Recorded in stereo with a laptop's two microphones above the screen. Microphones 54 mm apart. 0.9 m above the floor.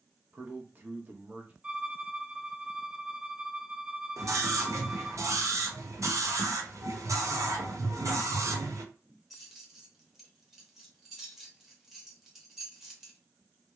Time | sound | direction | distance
0.3 | a man speaking | 30° right (ahead or behind) | 0.9 m
1.6 | a violin | 20° right (ahead or behind) | 0.5 m
4.2 | a scream | 65° right (ahead or behind) | 1.0 m
9.3 | keys jangling | 5° right (ahead or behind) | 0.8 m